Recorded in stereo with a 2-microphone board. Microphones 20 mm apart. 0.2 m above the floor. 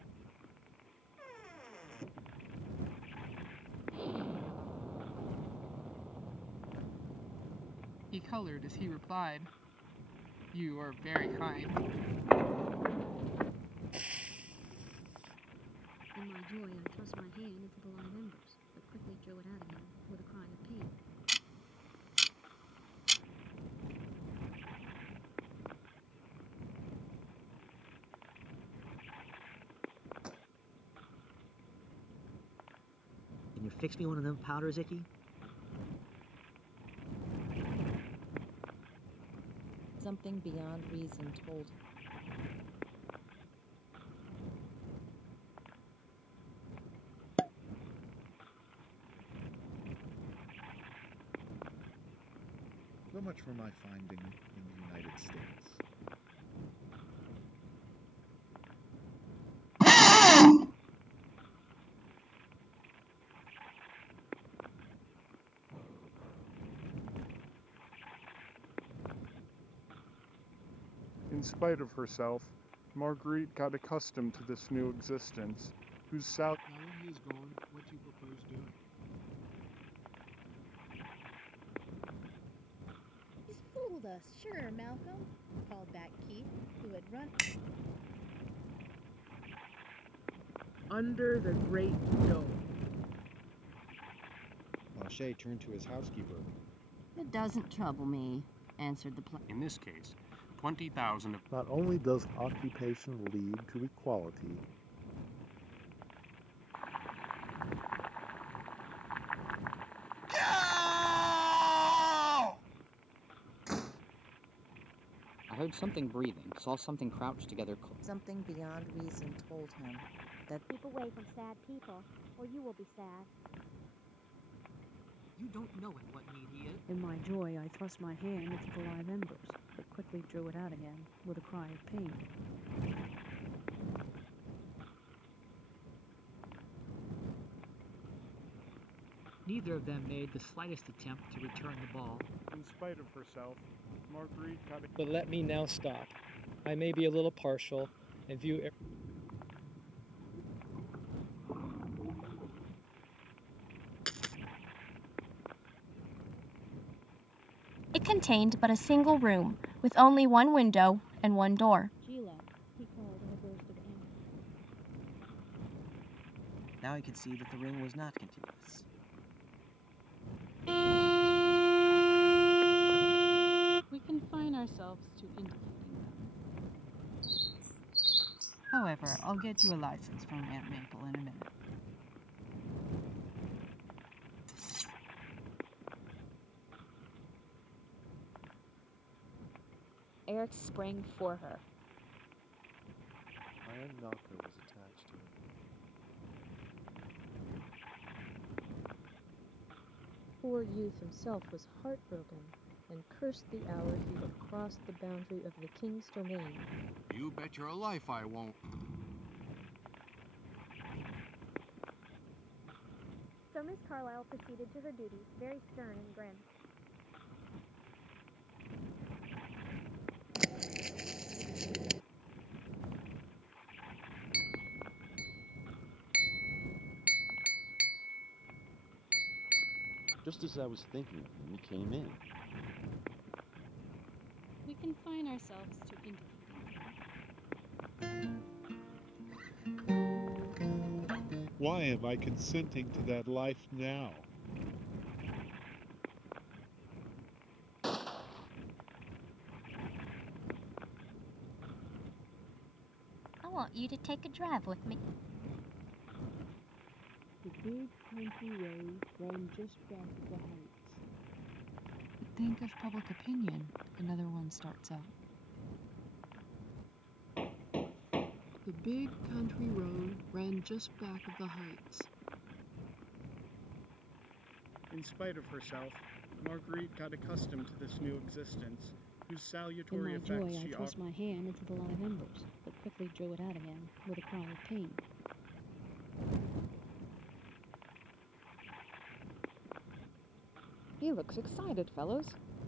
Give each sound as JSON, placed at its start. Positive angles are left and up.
{"t": 1.2, "sound": "a squeak", "side_deg": 40}
{"t": 3.9, "sound": "an explosion", "side_deg": -75}
{"t": 8.1, "sound": "a woman speaking", "side_deg": -30}
{"t": 11.2, "sound": "footsteps", "side_deg": -25}
{"t": 13.9, "sound": "frying", "side_deg": -70}
{"t": 16.1, "sound": "a woman speaking", "side_deg": 55}
{"t": 21.3, "sound": "ticking", "side_deg": -10}
{"t": 30.2, "sound": "a pop", "side_deg": -45}
{"t": 33.6, "sound": "a man speaking", "side_deg": 40}
{"t": 40.0, "sound": "a woman speaking", "side_deg": -45}
{"t": 47.4, "sound": "a pop", "side_deg": 60}
{"t": 53.1, "sound": "a man speaking", "side_deg": -40}
{"t": 59.8, "sound": "a scream", "side_deg": 15}
{"t": 65.7, "sound": "breathing", "side_deg": -20}
{"t": 71.3, "sound": "a man speaking", "side_deg": 60}
{"t": 76.7, "sound": "a man speaking", "side_deg": -45}
{"t": 83.5, "sound": "a woman speaking", "side_deg": 30}
{"t": 87.4, "sound": "a finger snap", "side_deg": -20}
{"t": 90.9, "sound": "a woman speaking", "side_deg": 30}
{"t": 95.0, "sound": "a man speaking", "side_deg": 30}
{"t": 97.2, "sound": "a woman speaking", "side_deg": -15}
{"t": 99.5, "sound": "a man speaking", "side_deg": 0}
{"t": 101.5, "sound": "a man speaking", "side_deg": -25}
{"t": 106.7, "sound": "boiling", "side_deg": 60}
{"t": 110.3, "sound": "a scream", "side_deg": -20}
{"t": 113.7, "sound": "a door slam", "side_deg": -15}
{"t": 115.5, "sound": "a man speaking", "side_deg": -45}
{"t": 118.0, "sound": "a woman speaking", "side_deg": -25}
{"t": 120.7, "sound": "a woman speaking", "side_deg": -65}
{"t": 125.4, "sound": "a man speaking", "side_deg": 45}
{"t": 126.9, "sound": "a woman speaking", "side_deg": 15}
{"t": 139.5, "sound": "a man speaking", "side_deg": 50}
{"t": 142.5, "sound": "a man speaking", "side_deg": -20}
{"t": 145.0, "sound": "a man speaking", "side_deg": -30}
{"t": 148.8, "sound": "a splash", "side_deg": 25}
{"t": 154.1, "sound": "a dropped coin", "side_deg": 30}
{"t": 157.9, "sound": "a woman speaking", "side_deg": -15}
{"t": 162.0, "sound": "a woman speaking", "side_deg": 75}
{"t": 166.8, "sound": "a man speaking", "side_deg": 25}
{"t": 170.7, "sound": "a violin", "side_deg": -50}
{"t": 173.9, "sound": "a woman speaking", "side_deg": -60}
{"t": 177.2, "sound": "a bird", "side_deg": -80}
{"t": 178.7, "sound": "a woman speaking", "side_deg": 20}
{"t": 184.5, "sound": "cutlery clinking", "side_deg": -30}
{"t": 190.3, "sound": "a woman speaking", "side_deg": 50}
{"t": 193.7, "sound": "a man speaking", "side_deg": -55}
{"t": 200.4, "sound": "a woman speaking", "side_deg": -10}
{"t": 207.1, "sound": "a man speaking", "side_deg": 15}
{"t": 208.6, "sound": "an explosion", "side_deg": 45}
{"t": 213.5, "sound": "a woman speaking", "side_deg": -70}
{"t": 220.3, "sound": "a bird", "side_deg": -25}
{"t": 224.3, "sound": "a clink", "side_deg": -70}
{"t": 230.2, "sound": "a man speaking", "side_deg": -40}
{"t": 234.7, "sound": "a woman speaking", "side_deg": 35}
{"t": 238.0, "sound": "a guitar", "side_deg": -45}
{"t": 241.6, "sound": "a man speaking", "side_deg": -5}
{"t": 247.8, "sound": "a gunshot", "side_deg": 5}
{"t": 253.4, "sound": "a woman speaking", "side_deg": -25}
{"t": 257.4, "sound": "a woman speaking", "side_deg": 50}
{"t": 262.2, "sound": "a woman speaking", "side_deg": -20}
{"t": 267.4, "sound": "hammering", "side_deg": 75}
{"t": 268.7, "sound": "a woman speaking", "side_deg": -35}
{"t": 274.9, "sound": "a man speaking", "side_deg": 65}
{"t": 279.9, "sound": "a woman speaking", "side_deg": -45}
{"t": 291.0, "sound": "a woman speaking", "side_deg": 80}